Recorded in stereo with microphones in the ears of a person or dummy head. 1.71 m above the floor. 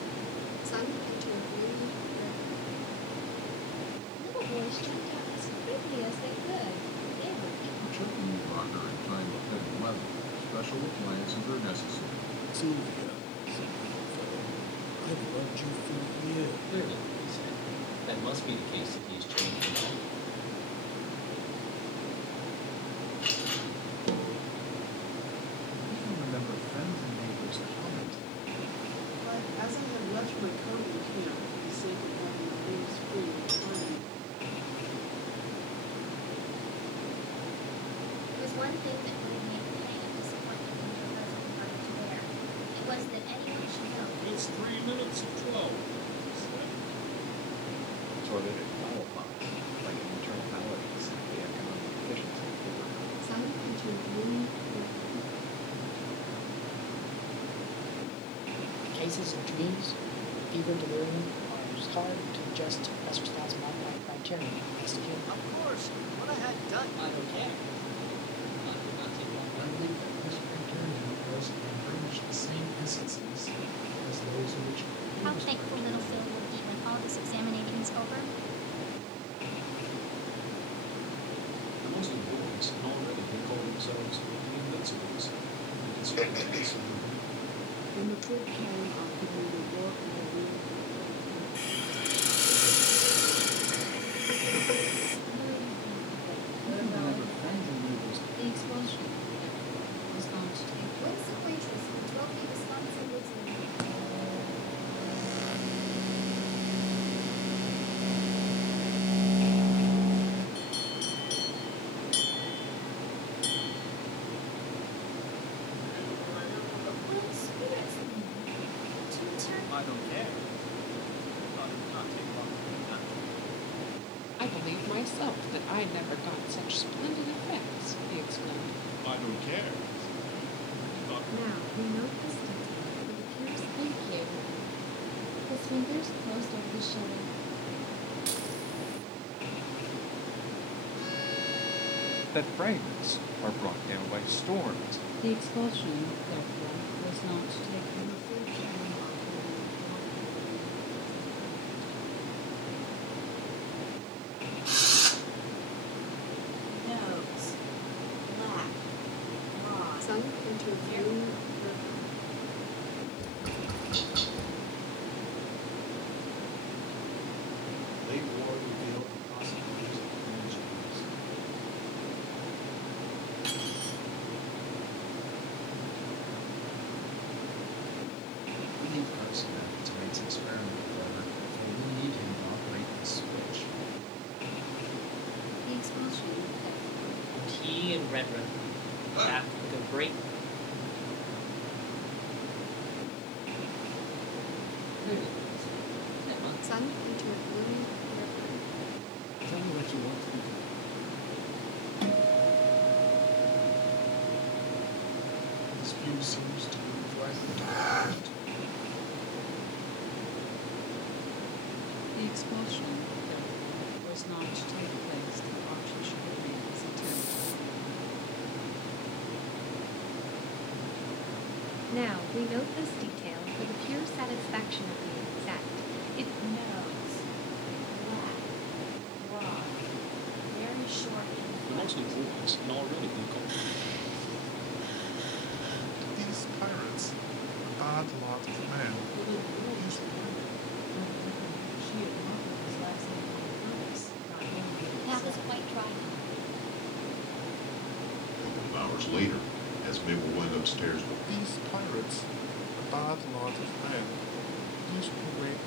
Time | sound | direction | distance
0.7 | a woman speaking | 75° left (ahead or behind) | 1.6 m
4.2 | a woman speaking | 35° left (ahead or behind) | 1.2 m
7.8 | a man speaking | 50° left (ahead or behind) | 1.6 m
12.5 | a man speaking | 50° left (ahead or behind) | 0.9 m
16.7 | a man speaking | 20° left (ahead or behind) | 2.5 m
19.3 | a rattle | 5° left (ahead or behind) | 1.0 m
24.1 | a snare drum | 75° right (ahead or behind) | 0.7 m
25.9 | a man speaking | 10° right (ahead or behind) | 2 m
29.2 | a woman speaking | 35° right (ahead or behind) | 4 m
33.5 | breaking glass | 50° right (ahead or behind) | 4.5 m
38.3 | a woman speaking | 60° right (ahead or behind) | 5 m
44.2 | a man speaking | 75° right (ahead or behind) | 3.5 m
48.2 | a man speaking | 15° right (ahead or behind) | 1.3 m
53.2 | a woman speaking | 70° right (ahead or behind) | 3 m
58.9 | a man speaking | 30° left (ahead or behind) | 1.5 m
65.3 | a man speaking | 85° right | 0.7 m
67.0 | a man speaking | 35° right (ahead or behind) | 4 m
69.5 | a man speaking | 45° right (ahead or behind) | 6 m
75.2 | a woman speaking | 65° right (ahead or behind) | 0.6 m
81.8 | a man speaking | 40° right (ahead or behind) | 4 m
86.2 | throat clearing | 15° left (ahead or behind) | 1.8 m
88.0 | a woman speaking | 45° right (ahead or behind) | 0.6 m
91.5 | a hiss | 65° left (ahead or behind) | 1.3 m
95.3 | a woman speaking | 25° right (ahead or behind) | 3 m
96.7 | a man speaking | 45° right (ahead or behind) | 0.7 m
98.4 | a woman speaking | 40° left (ahead or behind) | 3 m
101.0 | a woman speaking | 70° right (ahead or behind) | 1.5 m
103.8 | a microwave | 10° right (ahead or behind) | 0.5 m
110.5 | a bell | 60° left (ahead or behind) | 1.3 m
117.0 | a woman speaking | 70° right (ahead or behind) | 1.7 m
119.7 | a man speaking | 50° left (ahead or behind) | 1.1 m
124.4 | a woman speaking | 25° left (ahead or behind) | 1.0 m
129.0 | a man speaking | 35° left (ahead or behind) | 1.3 m
131.3 | a woman speaking | 70° right (ahead or behind) | 1.7 m
133.8 | a woman speaking | 30° right (ahead or behind) | 0.9 m
138.3 | dishes clattering | 60° right (ahead or behind) | 1.4 m
141.0 | a violin | 20° left (ahead or behind) | 2 m
142.3 | a man speaking | 10° left (ahead or behind) | 0.6 m
145.2 | a woman speaking | 35° left (ahead or behind) | 0.8 m
147.9 | a woman speaking | 40° left (ahead or behind) | 3 m
154.7 | a drill | 40° right (ahead or behind) | 3.5 m
156.7 | a woman speaking | 45° right (ahead or behind) | 3.5 m
160.0 | a woman speaking | 75° left (ahead or behind) | 1.3 m
163.2 | tapping | 65° right (ahead or behind) | 2.0 m
168.0 | a man speaking | 45° right (ahead or behind) | 3 m
173.4 | cutlery clinking | 35° right (ahead or behind) | 3.5 m
178.8 | a man speaking | 60° right (ahead or behind) | 4 m
185.7 | a woman speaking | 85° left | 1.2 m
187.3 | a man speaking | centre (ahead or behind) | 2.5 m
189.1 | a shout | 65° right (ahead or behind) | 3.5 m
195.1 | a man speaking | 65° right (ahead or behind) | 2 m
196.6 | a woman speaking | 75° left (ahead or behind) | 0.6 m
199.5 | a man speaking | 65° left (ahead or behind) | 0.7 m
202.0 | a guitar | 40° right (ahead or behind) | 2.5 m
205.8 | a man speaking | 55° left (ahead or behind) | 2.0 m
207.3 | a cat meowing | 65° right (ahead or behind) | 4.5 m
212.2 | a woman speaking | 70° left (ahead or behind) | 0.7 m
217.0 | a hiss | 35° left (ahead or behind) | 0.6 m
221.9 | a woman speaking | 10° right (ahead or behind) | 1.2 m
226.4 | a woman speaking | 30° right (ahead or behind) | 2.5 m
231.7 | a man speaking | 45° right (ahead or behind) | 0.8 m
233.5 | whispering | 55° right (ahead or behind) | 2.5 m
236.2 | a man speaking | 75° right (ahead or behind) | 0.9 m
239.2 | a woman speaking | 50° left (ahead or behind) | 1.3 m
245.0 | a woman speaking | 35° right (ahead or behind) | 1.5 m
248.4 | a man speaking | 40° left (ahead or behind) | 2.5 m
251.3 | a man speaking | 30° left (ahead or behind) | 1.0 m